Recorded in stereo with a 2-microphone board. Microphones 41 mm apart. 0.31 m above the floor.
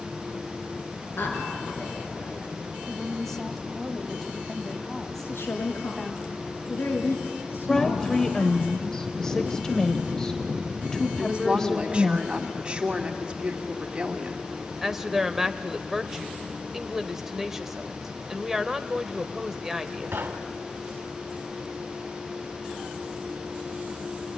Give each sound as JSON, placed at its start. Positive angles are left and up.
{"t": 1.2, "sound": "a woman speaking", "side_deg": 70, "distance_m": 3.5}
{"t": 2.8, "sound": "a woman speaking", "side_deg": 10, "distance_m": 2.5}
{"t": 5.2, "sound": "a woman speaking", "side_deg": 75, "distance_m": 4.5}
{"t": 7.7, "sound": "a woman speaking", "side_deg": 15, "distance_m": 1.1}
{"t": 11.2, "sound": "a woman speaking", "side_deg": -25, "distance_m": 2.5}
{"t": 14.8, "sound": "a woman speaking", "side_deg": -10, "distance_m": 1.0}
{"t": 20.1, "sound": "knocking", "side_deg": -65, "distance_m": 1.9}